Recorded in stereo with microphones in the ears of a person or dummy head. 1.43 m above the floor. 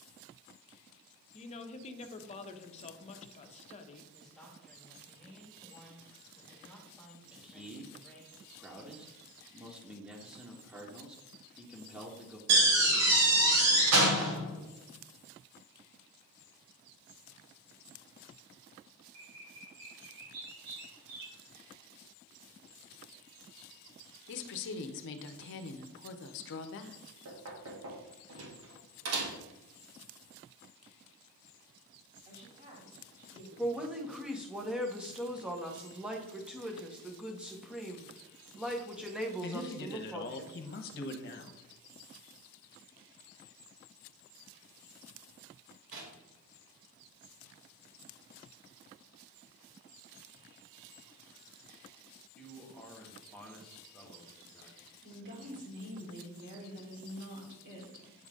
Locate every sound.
1.3 s a woman speaking: 40° left (ahead or behind), 0.8 m
4.1 s a man speaking: 5° left (ahead or behind), 2 m
7.3 s a man speaking: 10° right (ahead or behind), 1.1 m
12.5 s a door slam: 75° right (ahead or behind), 1.4 m
19.1 s a bird: 70° right (ahead or behind), 1.5 m
24.3 s a woman speaking: 70° left (ahead or behind), 0.8 m
27.2 s knocking: 80° right, 1.8 m
32.2 s a woman speaking: 40° right (ahead or behind), 3 m
33.6 s a woman speaking: 5° right (ahead or behind), 1.0 m
39.4 s a man speaking: 60° left (ahead or behind), 1.0 m
45.9 s knocking: 70° right (ahead or behind), 2.5 m
52.4 s a man speaking: 5° left (ahead or behind), 1.7 m
55.0 s a woman speaking: 60° right (ahead or behind), 3.5 m